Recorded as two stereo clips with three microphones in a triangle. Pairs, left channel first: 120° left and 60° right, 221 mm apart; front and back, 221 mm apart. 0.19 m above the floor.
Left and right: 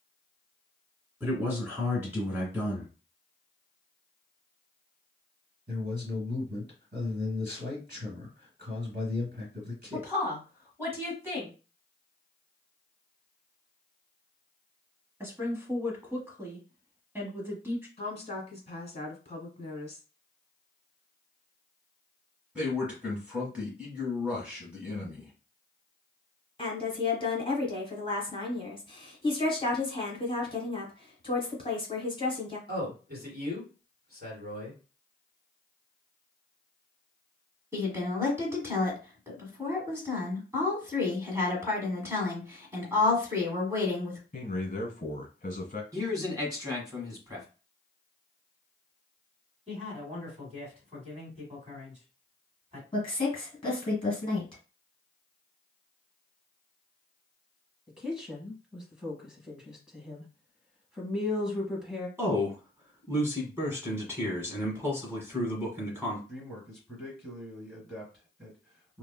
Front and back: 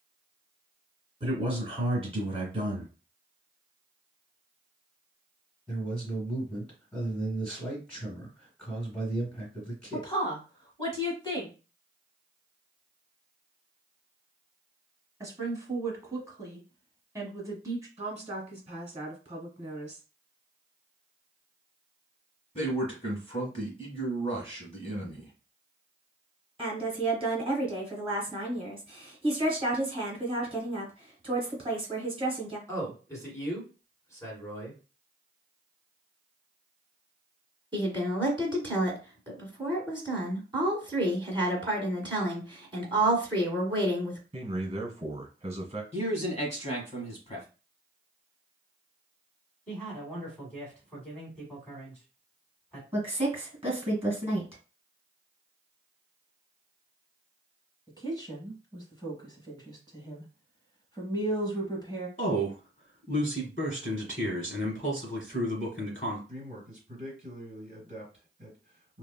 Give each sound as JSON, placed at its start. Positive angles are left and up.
{"t": 1.2, "sound": "a man speaking", "azimuth_deg": -135, "distance_m": 1.9}
{"t": 5.7, "sound": "a man speaking", "azimuth_deg": -70, "distance_m": 1.9}
{"t": 9.9, "sound": "a woman speaking", "azimuth_deg": 0, "distance_m": 1.5}
{"t": 15.2, "sound": "a woman speaking", "azimuth_deg": -125, "distance_m": 1.1}
{"t": 18.0, "sound": "a woman speaking", "azimuth_deg": 155, "distance_m": 1.2}
{"t": 22.6, "sound": "a man speaking", "azimuth_deg": 15, "distance_m": 1.0}
{"t": 26.6, "sound": "a woman speaking", "azimuth_deg": 155, "distance_m": 1.3}
{"t": 32.7, "sound": "a man speaking", "azimuth_deg": -70, "distance_m": 1.4}
{"t": 37.7, "sound": "a woman speaking", "azimuth_deg": -130, "distance_m": 1.5}
{"t": 44.3, "sound": "a man speaking", "azimuth_deg": 140, "distance_m": 1.5}
{"t": 45.9, "sound": "a man speaking", "azimuth_deg": -5, "distance_m": 1.2}
{"t": 49.7, "sound": "a man speaking", "azimuth_deg": -80, "distance_m": 1.7}
{"t": 52.9, "sound": "a woman speaking", "azimuth_deg": 155, "distance_m": 1.8}
{"t": 57.9, "sound": "a woman speaking", "azimuth_deg": 20, "distance_m": 1.0}
{"t": 62.2, "sound": "a man speaking", "azimuth_deg": 10, "distance_m": 1.2}
{"t": 66.3, "sound": "a man speaking", "azimuth_deg": -150, "distance_m": 2.0}